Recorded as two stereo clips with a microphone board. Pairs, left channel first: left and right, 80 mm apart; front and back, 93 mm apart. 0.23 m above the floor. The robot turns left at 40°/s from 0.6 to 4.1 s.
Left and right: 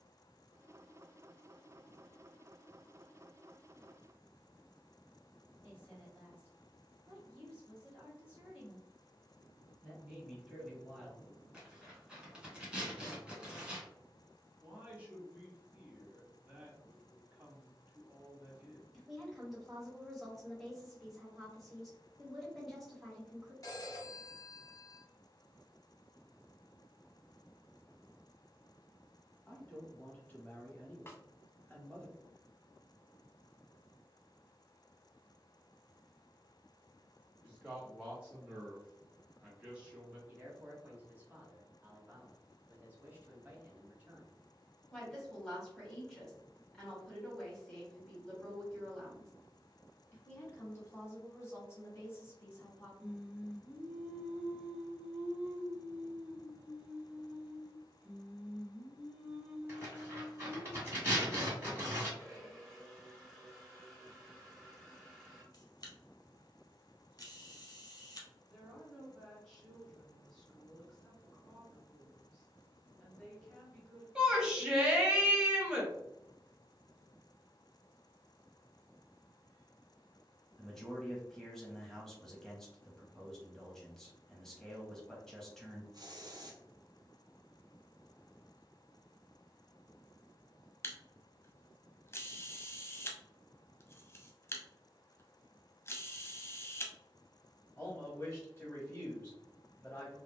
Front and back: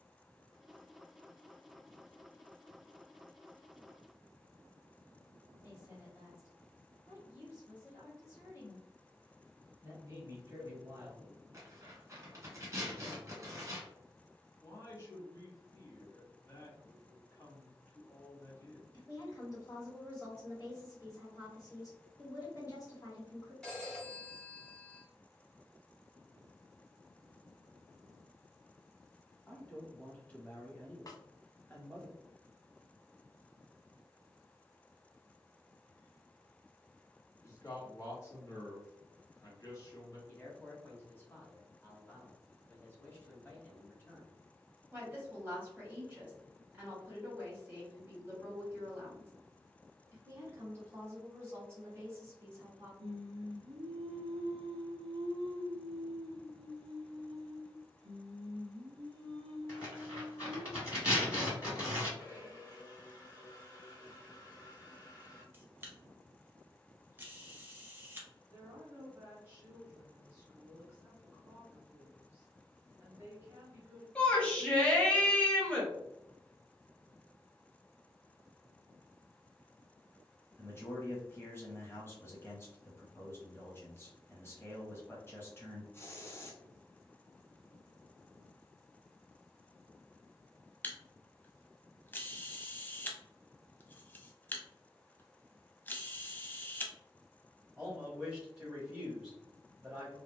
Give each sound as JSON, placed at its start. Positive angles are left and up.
{"t": 5.6, "sound": "a woman speaking", "azimuth_deg": -35, "distance_m": 1.5}
{"t": 9.8, "sound": "a man speaking", "azimuth_deg": -175, "distance_m": 1.5}
{"t": 11.5, "sound": "tearing paper", "azimuth_deg": -165, "distance_m": 1.5}
{"t": 14.6, "sound": "a man speaking", "azimuth_deg": -30, "distance_m": 1.3}
{"t": 18.9, "sound": "a woman speaking", "azimuth_deg": 0, "distance_m": 1.7}
{"t": 23.6, "sound": "a phone ringing", "azimuth_deg": 75, "distance_m": 1.2}
{"t": 29.5, "sound": "a man speaking", "azimuth_deg": 45, "distance_m": 1.0}
{"t": 31.1, "sound": "a snare drum", "azimuth_deg": 35, "distance_m": 0.5}
{"t": 37.4, "sound": "a man speaking", "azimuth_deg": -25, "distance_m": 1.3}
{"t": 40.3, "sound": "a man speaking", "azimuth_deg": -45, "distance_m": 1.2}
{"t": 44.9, "sound": "a woman speaking", "azimuth_deg": 160, "distance_m": 1.5}
{"t": 50.1, "sound": "a woman speaking", "azimuth_deg": 130, "distance_m": 1.4}
{"t": 53.0, "sound": "singing", "azimuth_deg": -170, "distance_m": 0.5}
{"t": 59.7, "sound": "tearing paper", "azimuth_deg": -40, "distance_m": 1.9}
{"t": 62.2, "sound": "a blender", "azimuth_deg": -5, "distance_m": 1.5}
{"t": 65.5, "sound": "a camera shutter", "azimuth_deg": 115, "distance_m": 0.7}
{"t": 68.4, "sound": "a woman speaking", "azimuth_deg": 165, "distance_m": 1.0}
{"t": 74.2, "sound": "a shout", "azimuth_deg": -35, "distance_m": 1.0}
{"t": 80.6, "sound": "a man speaking", "azimuth_deg": 10, "distance_m": 1.1}
{"t": 85.9, "sound": "a hiss", "azimuth_deg": -60, "distance_m": 0.7}
{"t": 90.8, "sound": "a camera shutter", "azimuth_deg": 55, "distance_m": 0.6}
{"t": 97.8, "sound": "a man speaking", "azimuth_deg": 105, "distance_m": 1.2}